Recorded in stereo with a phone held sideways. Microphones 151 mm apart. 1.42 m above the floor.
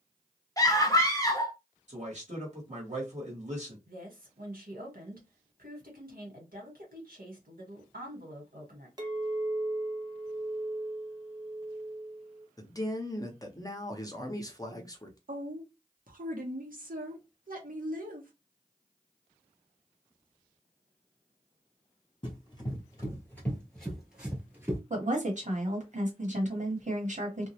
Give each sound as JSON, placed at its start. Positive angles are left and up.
{"t": 0.6, "sound": "a scream", "side_deg": 20, "distance_m": 0.8}
{"t": 1.9, "sound": "a man speaking", "side_deg": -50, "distance_m": 1.0}
{"t": 3.9, "sound": "a woman speaking", "side_deg": -75, "distance_m": 1.2}
{"t": 9.0, "sound": "a clink", "side_deg": -25, "distance_m": 0.6}
{"t": 12.6, "sound": "a man speaking", "side_deg": 25, "distance_m": 0.6}
{"t": 15.3, "sound": "a woman speaking", "side_deg": -65, "distance_m": 0.7}
{"t": 22.2, "sound": "running footsteps", "side_deg": 35, "distance_m": 1.6}
{"t": 24.9, "sound": "a woman speaking", "side_deg": -55, "distance_m": 1.0}